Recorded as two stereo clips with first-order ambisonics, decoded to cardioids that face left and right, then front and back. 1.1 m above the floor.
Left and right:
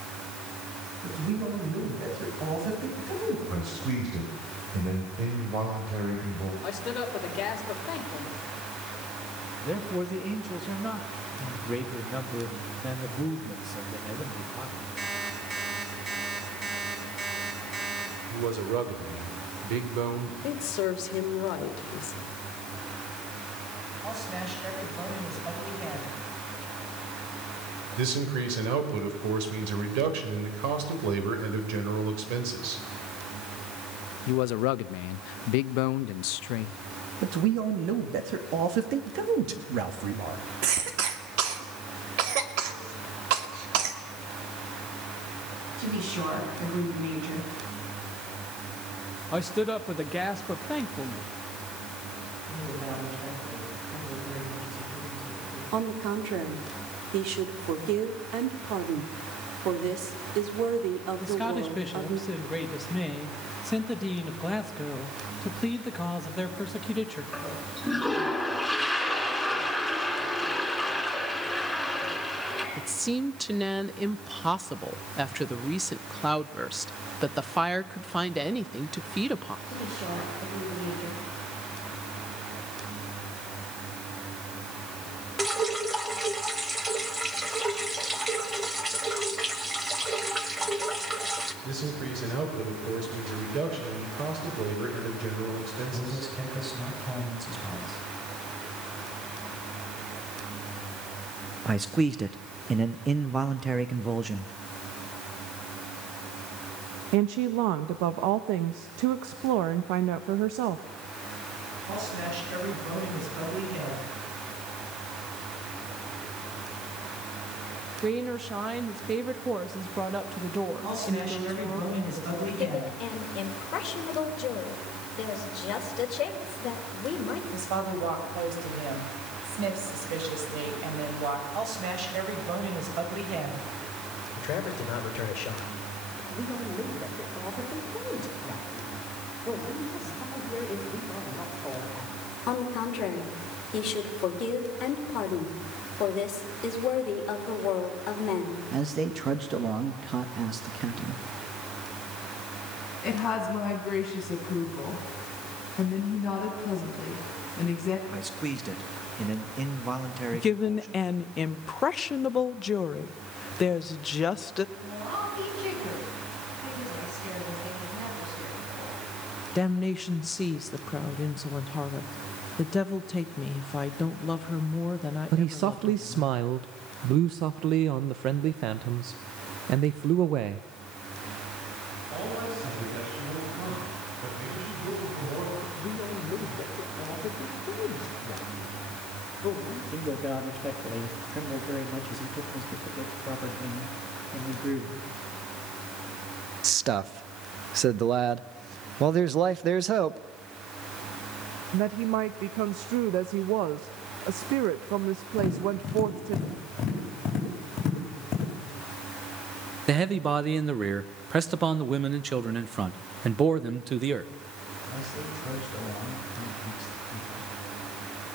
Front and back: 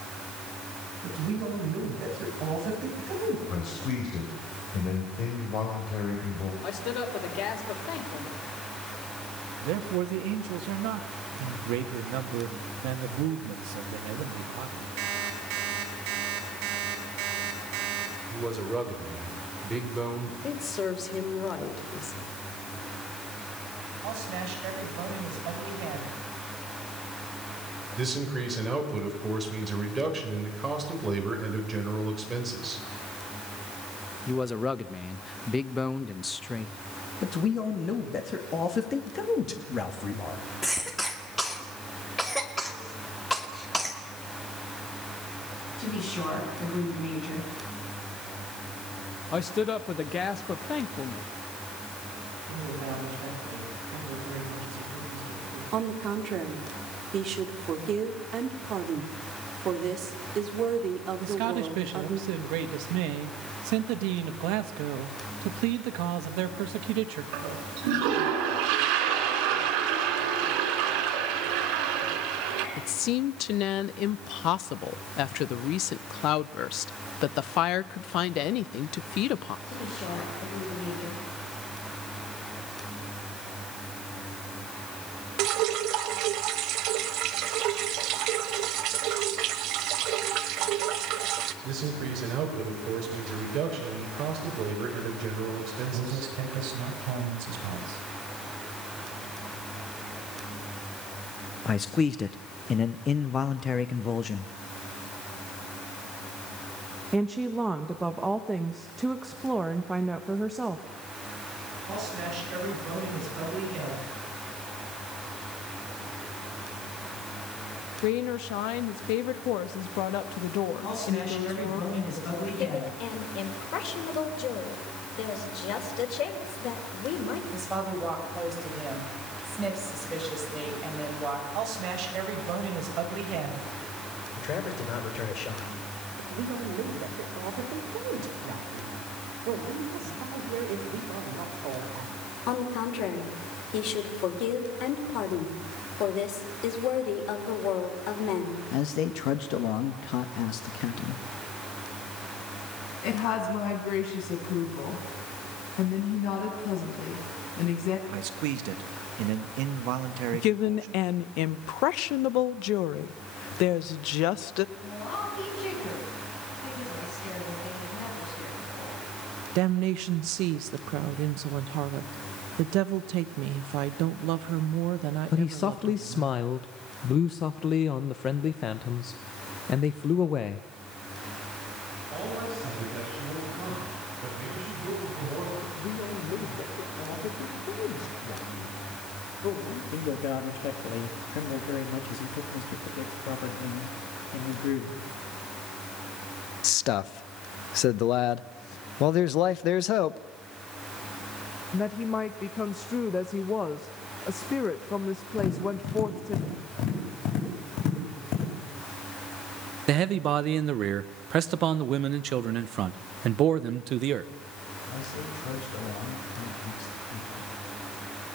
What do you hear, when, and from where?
1.0 s a man speaking: 125° right, 9.5 m
3.5 s a man speaking: 45° right, 4 m
6.6 s a man speaking: 35° left, 4 m
9.6 s a man speaking: 165° right, 1.8 m
15.0 s an alarm clock: 155° right, 5 m
18.3 s a man speaking: 95° right, 3.5 m
20.4 s a woman speaking: 65° left, 2.5 m
24.0 s a man speaking: 160° right, 8 m
28.0 s a man speaking: 100° right, 4 m
34.3 s a man speaking: 75° left, 0.6 m
37.2 s a man speaking: 65° right, 2.5 m
40.6 s a cough: 85° right, 2.5 m
45.8 s a woman speaking: 70° right, 8.5 m
49.3 s a man speaking: straight ahead, 0.7 m
52.5 s a man speaking: 145° right, 8.5 m
55.7 s a woman speaking: 120° right, 2.5 m
61.2 s a man speaking: straight behind, 1.9 m
67.3 s a toilet flushing: straight behind, 4 m
72.8 s a woman speaking: 10° right, 0.5 m
79.7 s a woman speaking: 45° right, 4 m
85.4 s dripping: 165° right, 1.3 m
91.6 s a man speaking: 130° right, 5.5 m
95.9 s a man speaking: 170° right, 5 m
101.7 s a man speaking: 35° right, 0.7 m
107.1 s a woman speaking: 95° right, 1.0 m
111.9 s a man speaking: 110° right, 10 m
118.0 s a woman speaking: 15° right, 1.3 m
120.8 s a man speaking: 45° right, 9.5 m
122.5 s a woman speaking: 30° left, 4 m
127.5 s a woman speaking: 95° right, 6 m
131.5 s a man speaking: 135° right, 5.5 m
134.4 s a man speaking: 45° left, 4 m
136.2 s a man speaking: straight behind, 3 m
142.5 s a woman speaking: 30° left, 4.5 m
148.7 s a man speaking: 30° right, 1.3 m
153.0 s a woman speaking: 10° left, 8 m
158.1 s a man speaking: 165° right, 1.7 m
160.3 s a woman speaking: 25° left, 0.7 m
164.8 s a woman speaking: 50° right, 9 m
169.6 s a woman speaking: 165° left, 1.0 m
175.3 s a man speaking: 55° right, 0.6 m
182.1 s a man speaking: 115° right, 7.5 m
185.6 s a man speaking: 25° left, 3.5 m
189.9 s a man speaking: 5° right, 2.5 m
196.6 s a man speaking: 40° right, 0.6 m
201.7 s a woman speaking: 70° right, 0.7 m
205.4 s tapping: 30° left, 5 m
209.9 s a man speaking: 145° right, 0.8 m
214.9 s a man speaking: 20° right, 5 m